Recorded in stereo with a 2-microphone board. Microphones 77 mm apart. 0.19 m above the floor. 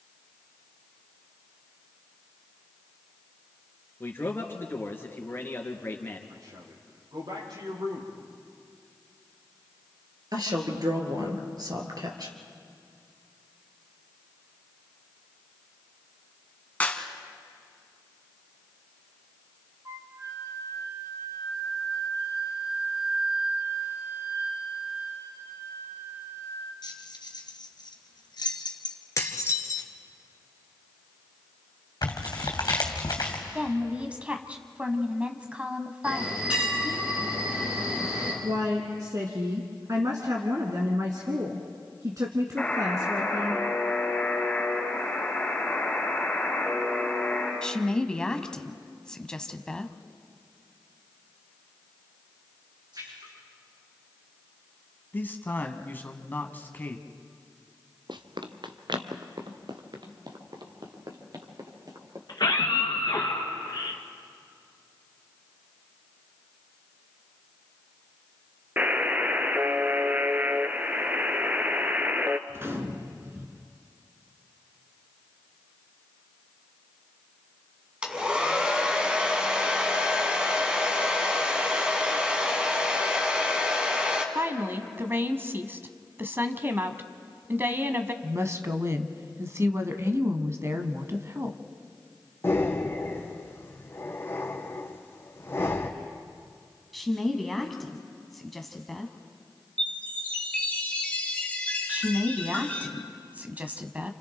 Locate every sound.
4.0 s a man speaking: 30° left (ahead or behind), 3 m
6.3 s a man speaking: 75° right (ahead or behind), 7 m
10.3 s a woman speaking: 60° right (ahead or behind), 3.5 m
16.8 s a clap: 20° left (ahead or behind), 1.6 m
19.9 s a flute: 40° right (ahead or behind), 5.5 m
26.8 s keys jangling: 65° left (ahead or behind), 2 m
29.2 s dishes clattering: 40° left (ahead or behind), 2 m
32.0 s tearing paper: 55° left (ahead or behind), 3 m
33.5 s a woman speaking: 15° right (ahead or behind), 1.2 m
36.0 s a bell: 15° right (ahead or behind), 8.5 m
38.4 s a woman speaking: 45° right (ahead or behind), 1.8 m
42.6 s a buzzer: 15° left (ahead or behind), 8.5 m
47.6 s a woman speaking: 10° left (ahead or behind), 1.0 m
52.9 s a splash: 75° right (ahead or behind), 8.5 m
55.1 s a man speaking: 25° left (ahead or behind), 1.5 m
58.1 s running footsteps: 75° right (ahead or behind), 1.4 m; by 62.2 s 55° right (ahead or behind), 4.5 m
62.3 s a scream: 60° left (ahead or behind), 2 m
68.8 s a buzzer: 25° right (ahead or behind), 0.8 m
72.5 s a gunshot: 30° right (ahead or behind), 1.4 m
78.0 s a hair dryer: 15° right (ahead or behind), 2.0 m
84.3 s a woman speaking: 30° right (ahead or behind), 1.1 m
88.2 s a woman speaking: 35° right (ahead or behind), 1.2 m
92.4 s breathing: 30° left (ahead or behind), 2.5 m
96.9 s a woman speaking: centre (ahead or behind), 1.2 m
99.8 s a chime: 20° left (ahead or behind), 2.0 m
101.9 s a woman speaking: 20° right (ahead or behind), 1.2 m